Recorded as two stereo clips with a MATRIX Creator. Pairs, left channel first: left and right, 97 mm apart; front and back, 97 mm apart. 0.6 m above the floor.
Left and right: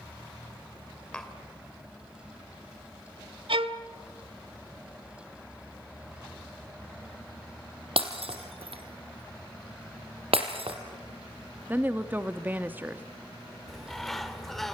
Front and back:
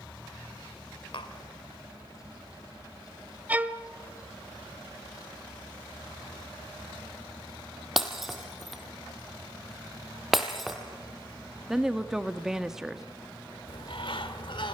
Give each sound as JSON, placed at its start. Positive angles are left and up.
{"t": 1.1, "sound": "tapping", "azimuth_deg": 10, "distance_m": 3.0}
{"t": 3.5, "sound": "a violin", "azimuth_deg": -105, "distance_m": 1.1}
{"t": 8.0, "sound": "breaking glass", "azimuth_deg": -90, "distance_m": 3.0}
{"t": 11.7, "sound": "a woman speaking", "azimuth_deg": -105, "distance_m": 1.0}
{"t": 13.7, "sound": "a bird", "azimuth_deg": 5, "distance_m": 2.0}